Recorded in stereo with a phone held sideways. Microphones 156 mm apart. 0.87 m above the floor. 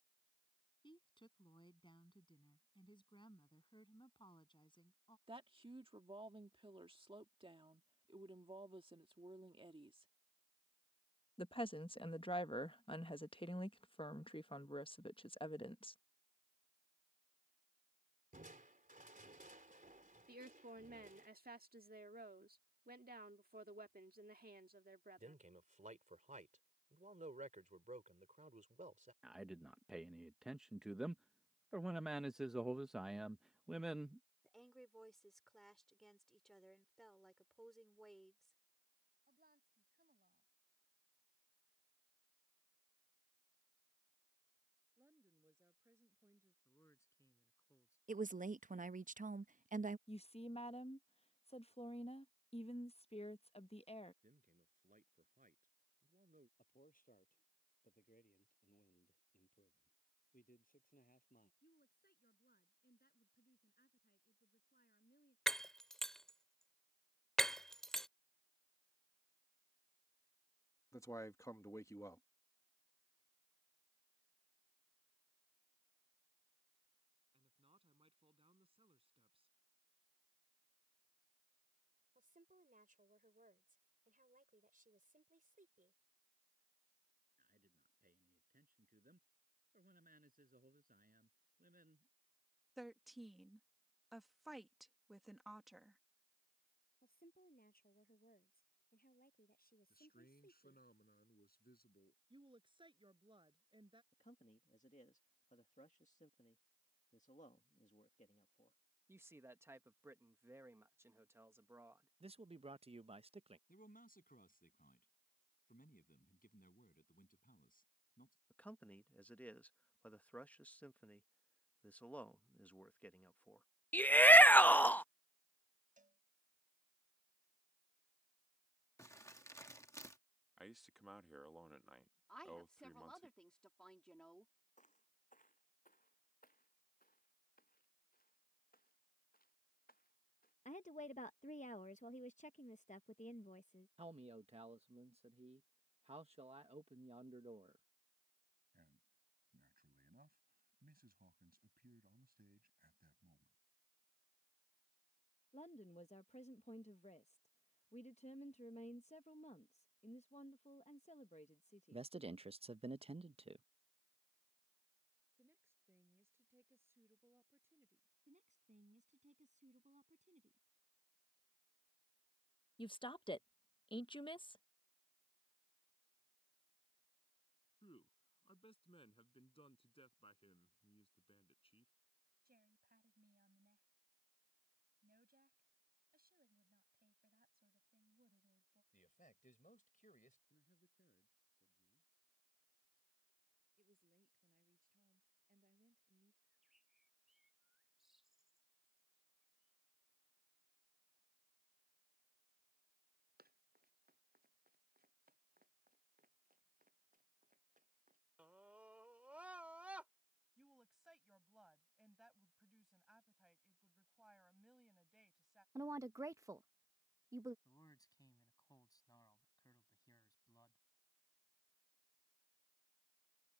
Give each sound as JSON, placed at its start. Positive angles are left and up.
{"t": 0.8, "sound": "a woman speaking", "side_deg": 30}
{"t": 5.3, "sound": "a woman speaking", "side_deg": -35}
{"t": 11.4, "sound": "a woman speaking", "side_deg": 35}
{"t": 18.3, "sound": "crushing", "side_deg": -60}
{"t": 20.3, "sound": "a woman speaking", "side_deg": -75}
{"t": 25.2, "sound": "a man speaking", "side_deg": -55}
{"t": 29.2, "sound": "a man speaking", "side_deg": -5}
{"t": 34.4, "sound": "a woman speaking", "side_deg": 5}
{"t": 39.3, "sound": "a woman speaking", "side_deg": -80}
{"t": 45.0, "sound": "a woman speaking", "side_deg": -15}
{"t": 46.6, "sound": "a man speaking", "side_deg": 20}
{"t": 48.1, "sound": "a woman speaking", "side_deg": -55}
{"t": 50.1, "sound": "a woman speaking", "side_deg": 40}
{"t": 54.2, "sound": "a man speaking", "side_deg": -60}
{"t": 56.6, "sound": "a man speaking", "side_deg": 65}
{"t": 61.6, "sound": "a woman speaking", "side_deg": 85}
{"t": 65.5, "sound": "breaking glass", "side_deg": 5}
{"t": 70.9, "sound": "a man speaking", "side_deg": 20}
{"t": 77.3, "sound": "a man speaking", "side_deg": -35}
{"t": 82.2, "sound": "a woman speaking", "side_deg": -60}
{"t": 87.4, "sound": "a man speaking", "side_deg": -65}
{"t": 92.8, "sound": "a woman speaking", "side_deg": 0}
{"t": 97.0, "sound": "a woman speaking", "side_deg": 70}
{"t": 99.9, "sound": "a man speaking", "side_deg": 80}
{"t": 102.3, "sound": "a woman speaking", "side_deg": -30}
{"t": 104.1, "sound": "a man speaking", "side_deg": 50}
{"t": 109.1, "sound": "a man speaking", "side_deg": -15}
{"t": 112.2, "sound": "a man speaking", "side_deg": -40}
{"t": 113.7, "sound": "a man speaking", "side_deg": 65}
{"t": 118.5, "sound": "a man speaking", "side_deg": 10}
{"t": 123.9, "sound": "a shout", "side_deg": 10}
{"t": 126.0, "sound": "a cowbell", "side_deg": -60}
{"t": 129.0, "sound": "crumpling", "side_deg": 20}
{"t": 130.6, "sound": "a man speaking", "side_deg": 0}
{"t": 132.3, "sound": "a woman speaking", "side_deg": 5}
{"t": 134.8, "sound": "footsteps", "side_deg": 50}
{"t": 140.7, "sound": "a woman speaking", "side_deg": 50}
{"t": 144.0, "sound": "a man speaking", "side_deg": -40}
{"t": 148.7, "sound": "a man speaking", "side_deg": -75}
{"t": 155.5, "sound": "a woman speaking", "side_deg": 45}
{"t": 161.9, "sound": "a man speaking", "side_deg": -40}
{"t": 165.4, "sound": "a woman speaking", "side_deg": -15}
{"t": 168.3, "sound": "a woman speaking", "side_deg": -50}
{"t": 172.8, "sound": "a woman speaking", "side_deg": 35}
{"t": 177.8, "sound": "a man speaking", "side_deg": 35}
{"t": 182.4, "sound": "a woman speaking", "side_deg": -75}
{"t": 188.9, "sound": "a man speaking", "side_deg": 60}
{"t": 190.5, "sound": "a man speaking", "side_deg": 85}
{"t": 193.8, "sound": "a woman speaking", "side_deg": -60}
{"t": 196.4, "sound": "a bird", "side_deg": -5}
{"t": 203.4, "sound": "running footsteps", "side_deg": -80}
{"t": 208.4, "sound": "a scream", "side_deg": -10}
{"t": 210.6, "sound": "a woman speaking", "side_deg": 0}
{"t": 215.8, "sound": "a woman speaking", "side_deg": -20}
{"t": 217.7, "sound": "a man speaking", "side_deg": 25}